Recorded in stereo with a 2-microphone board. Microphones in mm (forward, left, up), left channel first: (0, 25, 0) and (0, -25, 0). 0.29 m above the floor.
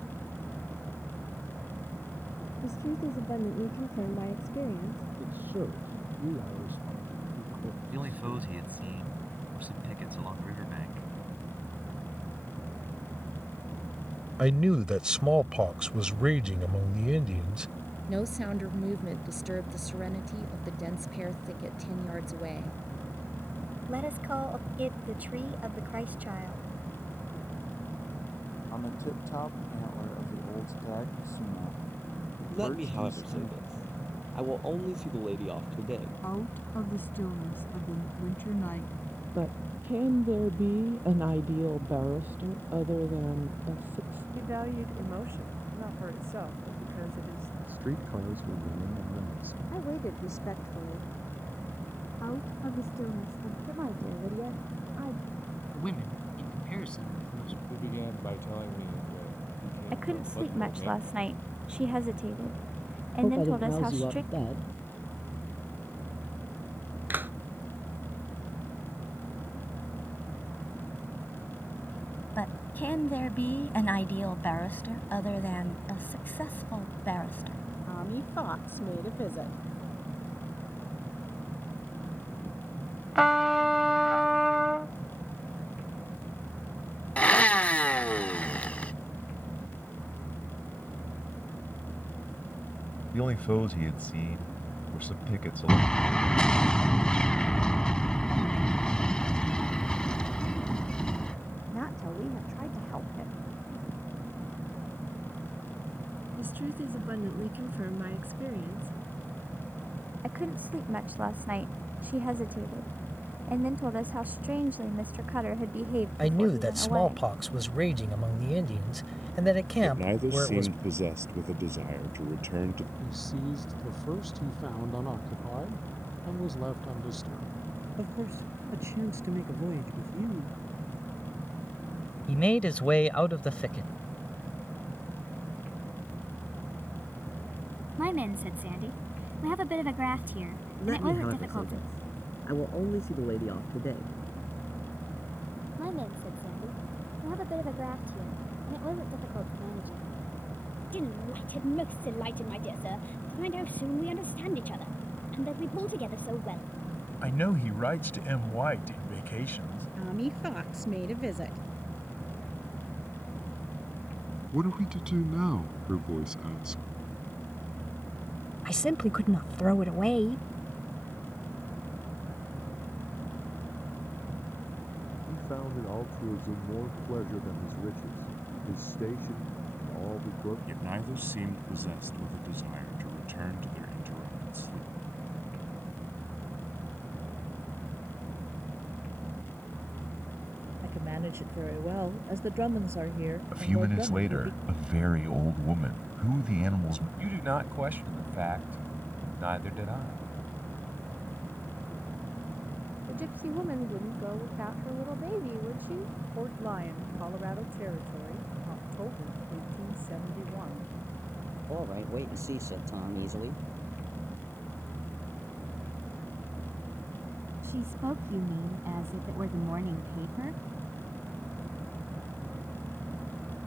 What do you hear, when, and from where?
2.6 s a woman speaking: 75° left (ahead or behind)
5.2 s a man speaking: 40° right (ahead or behind)
7.9 s a man speaking: 35° right (ahead or behind)
14.4 s a man speaking: 20° right (ahead or behind)
18.1 s a woman speaking: 5° right (ahead or behind)
23.9 s a woman speaking: 35° right (ahead or behind)
28.7 s a man speaking: 80° left
32.5 s a man speaking: 10° right (ahead or behind)
36.2 s a woman speaking: 45° left (ahead or behind)
39.4 s a woman speaking: 40° right (ahead or behind)
44.4 s a woman speaking: 55° right (ahead or behind)
47.6 s a man speaking: 40° right (ahead or behind)
49.7 s a woman speaking: 75° left (ahead or behind)
52.2 s a woman speaking: 65° left (ahead or behind)
53.7 s a woman speaking: 50° right (ahead or behind)
55.7 s a man speaking: 20° left (ahead or behind)
57.7 s a man speaking: 60° left (ahead or behind)
59.9 s a woman speaking: 20° right (ahead or behind)
63.2 s a man speaking: 25° left (ahead or behind)
67.1 s a clap: 45° right (ahead or behind)
72.3 s a woman speaking: 40° left (ahead or behind)
77.9 s a woman speaking: 45° left (ahead or behind)
83.2 s a trumpet: 5° right (ahead or behind)
87.2 s a blender: 30° left (ahead or behind)
93.1 s a man speaking: 35° left (ahead or behind)
95.7 s an explosion: 15° left (ahead or behind)
101.7 s a woman speaking: 10° left (ahead or behind)
106.4 s a woman speaking: 40° right (ahead or behind)
110.2 s a woman speaking: 35° right (ahead or behind)
116.2 s a man speaking: centre (ahead or behind)
119.8 s a man speaking: 65° right (ahead or behind)
123.0 s a man speaking: 5° left (ahead or behind)
128.0 s a man speaking: 70° right (ahead or behind)
132.3 s a man speaking: 25° left (ahead or behind)
138.0 s a woman speaking: 40° right (ahead or behind)
140.8 s a man speaking: 65° left (ahead or behind)
145.8 s a woman speaking: 35° right (ahead or behind)
150.9 s a woman speaking: 35° left (ahead or behind)
157.2 s a man speaking: 45° left (ahead or behind)
160.0 s a woman speaking: 5° right (ahead or behind)
164.5 s a man speaking: 15° right (ahead or behind)
168.7 s a woman speaking: 15° left (ahead or behind)
175.3 s a man speaking: 45° left (ahead or behind)
180.7 s a man speaking: 50° right (ahead or behind)
190.8 s a woman speaking: 60° right (ahead or behind)
193.5 s a man speaking: 25° right (ahead or behind)
197.2 s a man speaking: 45° right (ahead or behind)
203.1 s a woman speaking: 40° right (ahead or behind)
206.3 s a woman speaking: 40° right (ahead or behind)
211.7 s a man speaking: 80° right
217.6 s a woman speaking: 60° right (ahead or behind)